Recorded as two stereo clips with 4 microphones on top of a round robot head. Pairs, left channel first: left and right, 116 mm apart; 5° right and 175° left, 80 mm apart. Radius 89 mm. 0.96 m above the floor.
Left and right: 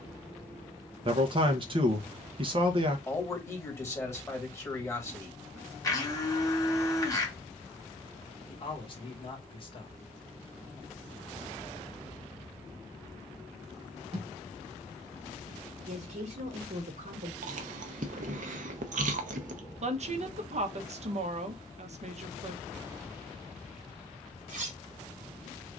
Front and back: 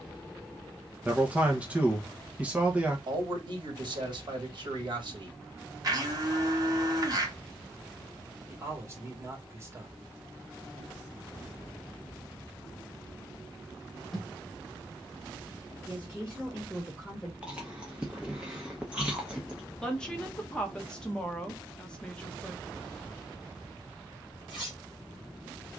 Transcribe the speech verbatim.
Several times, too, he saw the... All were eager to satisfy their curiosity. The owls need not be stopped. The educational influence of conflict. Lunching at the Poppets tomorrow, asked Major Flint.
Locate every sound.
1.1 s a man speaking: 115° right, 0.7 m
3.1 s a man speaking: 160° left, 1.9 m
5.8 s a blender: 145° left, 1.6 m
8.5 s a man speaking: 125° left, 1.6 m
14.1 s a thud: 90° right, 0.6 m
15.9 s a woman speaking: 100° right, 1.2 m
17.4 s chewing: 100° right, 0.7 m
19.8 s a woman speaking: 85° right, 0.8 m
24.5 s cutlery clinking: 100° right, 1.4 m